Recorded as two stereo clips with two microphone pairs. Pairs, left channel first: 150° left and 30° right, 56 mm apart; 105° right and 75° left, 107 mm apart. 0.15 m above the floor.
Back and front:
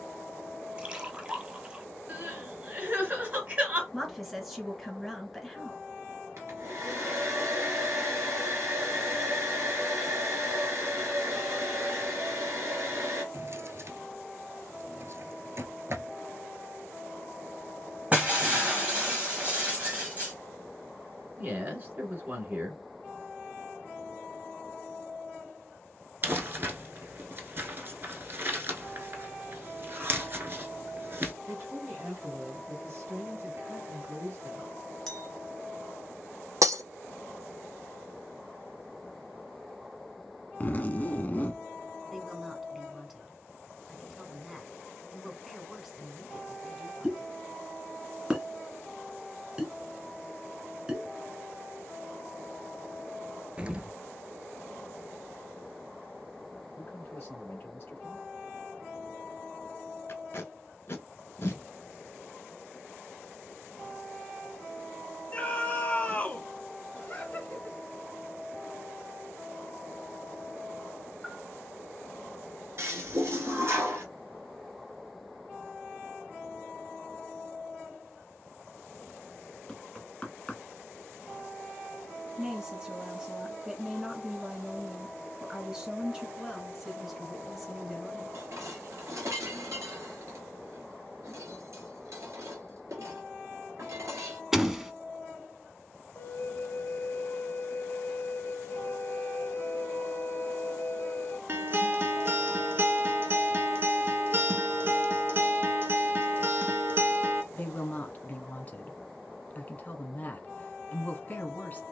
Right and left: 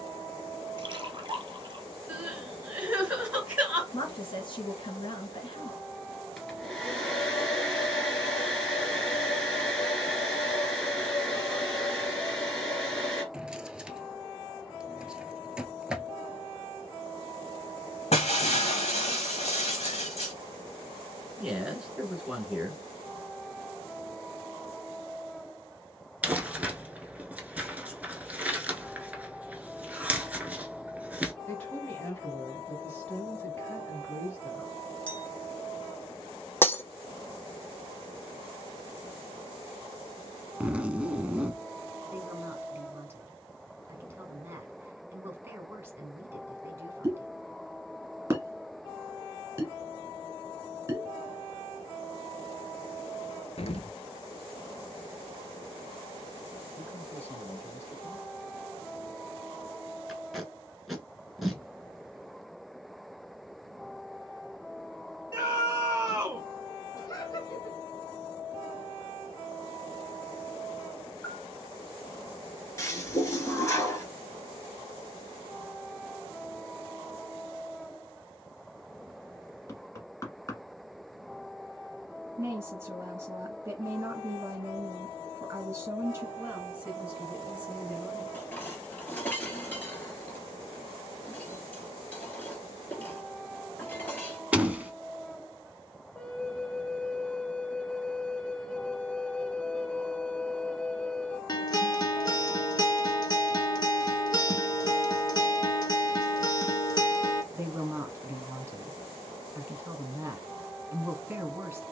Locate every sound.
0.8 s a splash: 40° left, 0.9 m
2.1 s crying: 10° left, 2.5 m
3.9 s a woman speaking: 120° right, 1.8 m
6.4 s a hair dryer: 15° right, 2.0 m
13.3 s a drawer: straight ahead, 0.6 m
18.1 s breaking glass: 95° right, 1.3 m
21.4 s a man speaking: straight ahead, 1.6 m
26.2 s crumpling: 5° left, 0.9 m
31.5 s a woman speaking: 30° right, 2.5 m
35.1 s a clink: 130° right, 1.4 m
36.6 s breaking glass: 30° right, 0.6 m
40.6 s a zipper: 140° left, 0.5 m
42.1 s a woman speaking: 50° left, 1.1 m
47.0 s a pop: 30° left, 2 m
53.6 s an explosion: 95° right, 0.5 m
56.8 s a man speaking: 170° right, 1.8 m
60.1 s tape being pulled: 165° left, 1.4 m
65.3 s a scream: 115° left, 1.3 m
66.9 s laughter: 145° right, 2.5 m
71.2 s a bell: 135° right, 0.7 m
72.8 s a toilet flushing: 45° right, 1.3 m
79.7 s knocking: 145° right, 1.3 m
82.4 s a woman speaking: 35° left, 1.9 m
86.4 s a woman speaking: 40° left, 1.5 m
88.3 s dishes clattering: 30° right, 1.7 m
94.5 s a door slam: 35° left, 0.7 m
96.2 s a flute: 175° left, 0.6 m
101.5 s a guitar: 60° right, 0.6 m
107.5 s a woman speaking: 125° left, 1.2 m